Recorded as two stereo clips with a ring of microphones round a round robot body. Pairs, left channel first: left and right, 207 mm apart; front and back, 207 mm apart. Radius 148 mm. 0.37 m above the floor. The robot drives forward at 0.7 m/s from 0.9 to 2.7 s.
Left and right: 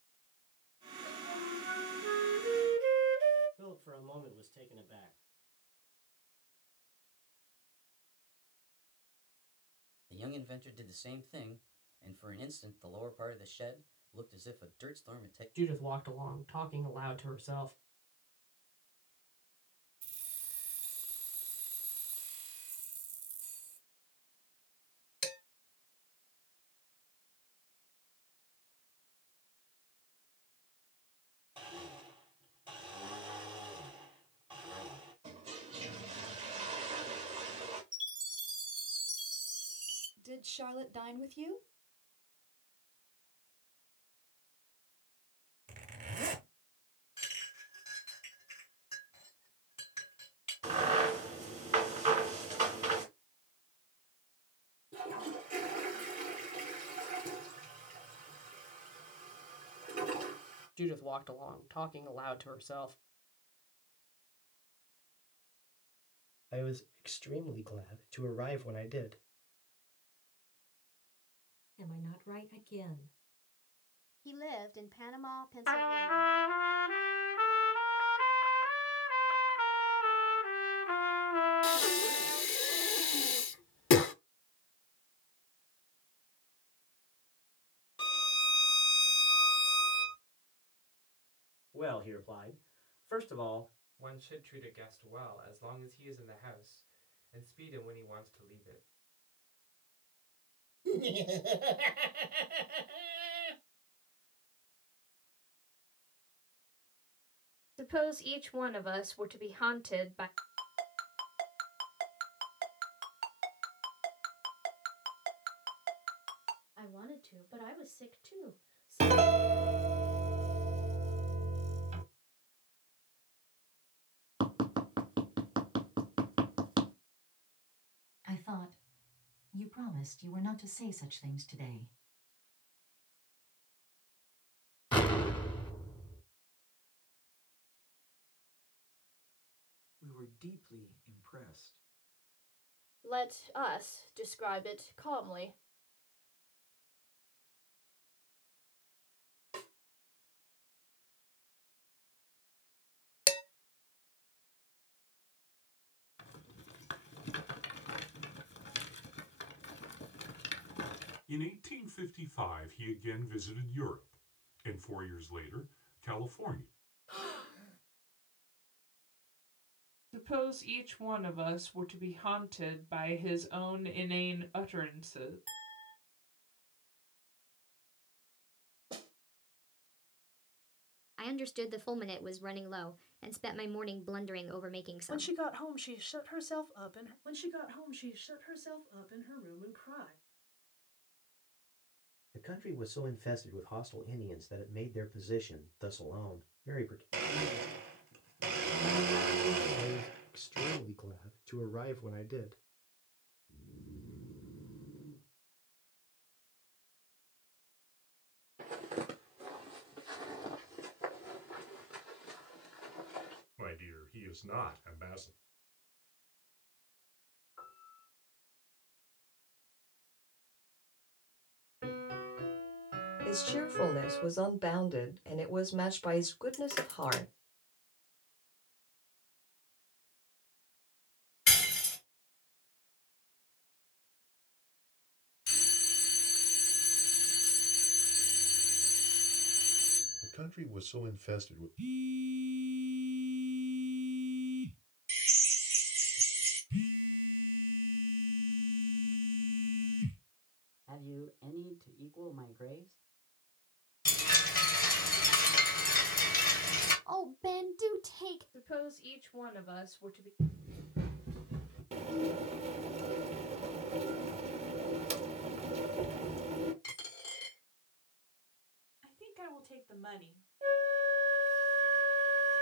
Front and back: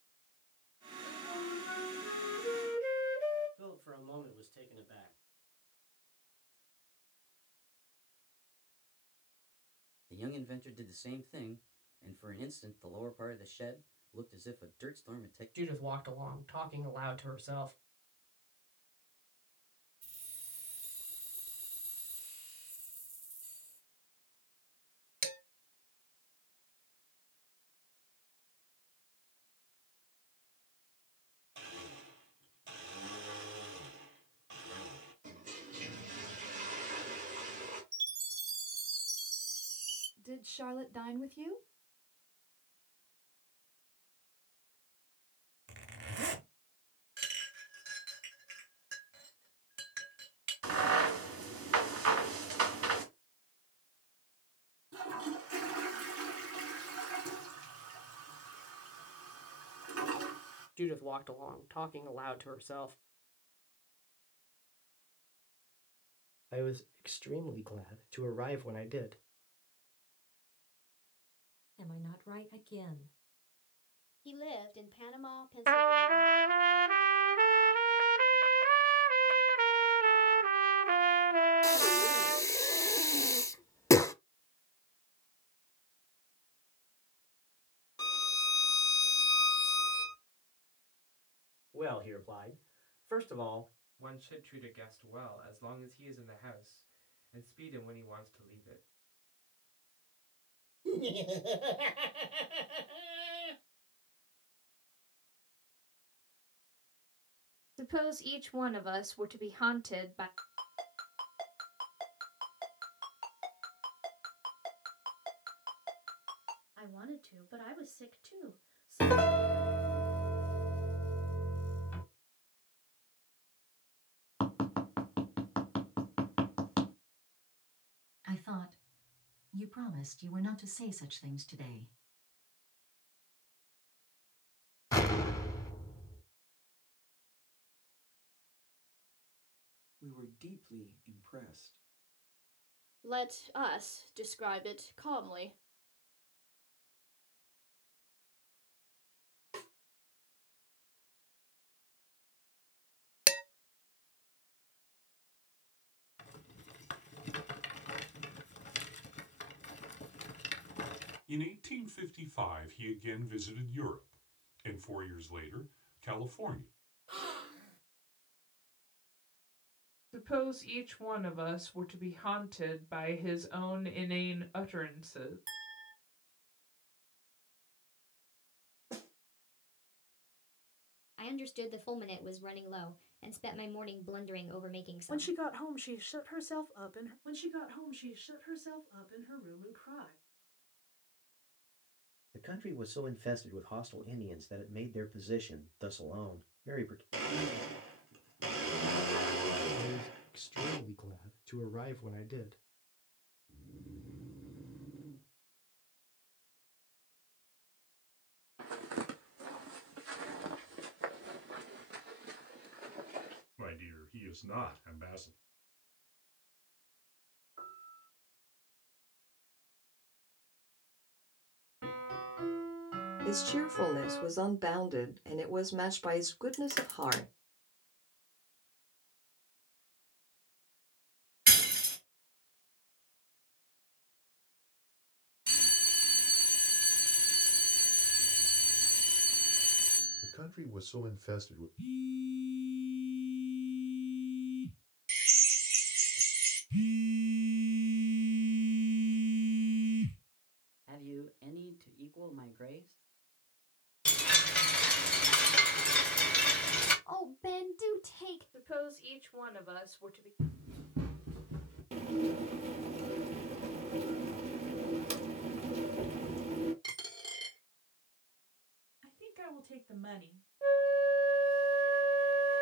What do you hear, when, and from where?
1.1 s a flute: 60° right, 2 m; by 3.5 s 95° right, 1.9 m
3.6 s a man speaking: 165° right, 1.8 m
10.1 s a man speaking: 130° right, 1.0 m
15.6 s a woman speaking: 155° left, 2.5 m
20.0 s keys jangling: 120° right, 2 m
25.2 s dishes clattering: 135° left, 2.5 m
31.6 s a blender: 175° left, 2.5 m
35.2 s a toilet flushing: 145° right, 1.3 m
37.9 s a chime: 160° right, 2.5 m
40.2 s a woman speaking: 105° right, 0.8 m
45.7 s a zipper: 145° right, 1.0 m
47.2 s a clink: 160° left, 1.9 m
50.6 s a crack: 170° right, 1.6 m
54.9 s a toilet flushing: 160° right, 1.6 m
60.8 s a woman speaking: 65° left, 0.8 m
66.5 s a man speaking: 105° left, 1.4 m
71.8 s a woman speaking: 60° left, 1.4 m
74.2 s a woman speaking: 30° left, 0.8 m
75.7 s a trumpet: 130° left, 0.6 m
81.6 s breathing: 75° left, 0.6 m
88.0 s a violin: 55° left, 0.6 m
91.7 s a man speaking: 110° left, 2.5 m
94.0 s a man speaking: 150° right, 2.5 m
100.8 s laughter: 120° right, 1.3 m
107.8 s a woman speaking: 160° right, 0.8 m
110.4 s a ringtone: 105° right, 1.0 m
116.8 s a woman speaking: 165° right, 1.6 m
119.0 s a piano: 75° right, 0.7 m
124.4 s tapping: 75° right, 1.4 m
128.2 s a woman speaking: 165° right, 3 m
134.9 s an explosion: 55° left, 1.3 m
140.0 s a woman speaking: 125° left, 2.5 m
143.0 s a woman speaking: 140° left, 1.1 m
149.5 s a snare drum: 140° right, 1.4 m
153.3 s dishes clattering: 105° left, 0.6 m
156.2 s a rattle: 60° left, 1.1 m
161.3 s a man speaking: 120° left, 3 m
167.1 s a gasp: 125° left, 2.0 m
170.1 s a woman speaking: 95° right, 1.0 m
175.5 s a clink: 175° left, 2.5 m
178.9 s a snare drum: 120° right, 0.9 m
181.2 s a woman speaking: 5° left, 0.9 m
185.1 s a woman speaking: 65° left, 0.9 m
187.2 s a woman speaking: 140° right, 2 m
192.3 s a man speaking: 130° left, 1.3 m
197.1 s a blender: 130° right, 1.1 m
199.8 s a man speaking: 40° left, 1.1 m
203.5 s snoring: 90° left, 1.3 m
208.6 s footsteps: 155° right, 1.3 m; by 213.4 s 130° left, 2.5 m
213.6 s a man speaking: 145° right, 2.5 m
217.6 s a piano: 120° left, 2.5 m
221.8 s a piano: 160° right, 3 m
223.2 s a woman speaking: 125° left, 1.1 m
226.5 s crushing: 140° left, 1.8 m
231.5 s breaking glass: 135° left, 2.5 m
235.5 s a bell: 110° left, 2.5 m
240.2 s a man speaking: 120° right, 0.9 m
241.8 s a phone buzzing: 55° right, 0.7 m
245.1 s a drill: 165° right, 1.5 m
246.7 s a phone buzzing: 155° right, 1.5 m
250.9 s a man speaking: 155° left, 1.3 m
254.1 s a chime: 85° left, 1.7 m
257.1 s a woman speaking: 55° right, 0.9 m
258.5 s a woman speaking: 100° left, 1.8 m
260.4 s running footsteps: 165° right, 1.4 m; by 261.8 s 130° right, 2 m
261.9 s dishes clattering: 135° right, 0.6 m
266.8 s a dropped coin: 110° left, 2 m
269.0 s a woman speaking: straight behind, 2 m
270.6 s a flute: 100° right, 1.0 m